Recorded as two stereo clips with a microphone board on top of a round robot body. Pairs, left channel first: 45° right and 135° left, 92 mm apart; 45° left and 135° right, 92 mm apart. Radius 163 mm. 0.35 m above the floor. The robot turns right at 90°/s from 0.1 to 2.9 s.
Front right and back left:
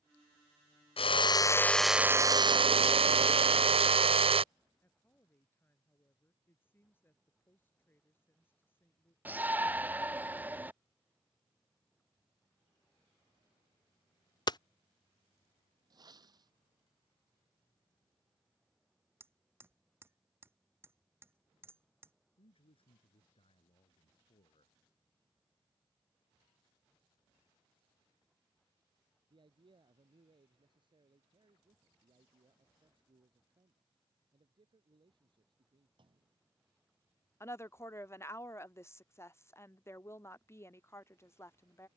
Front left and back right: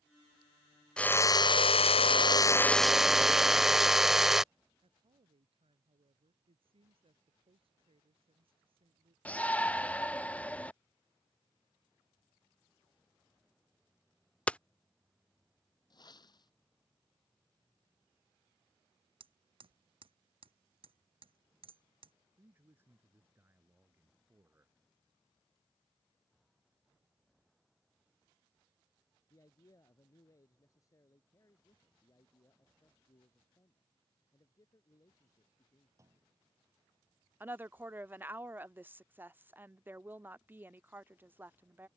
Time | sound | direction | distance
1.0 | a drill | 35° right | ?
4.8 | a woman speaking | 115° right | ?
9.2 | a shout | 95° left | ?
14.5 | hammering | 30° right | ?
15.9 | a whoosh | 90° left | ?
19.2 | hammering | 160° right | ?
22.4 | a man speaking | 65° right | ?
29.3 | a man speaking | 100° left | ?
36.0 | a clunk | 165° left | ?
37.4 | a woman speaking | 80° right | ?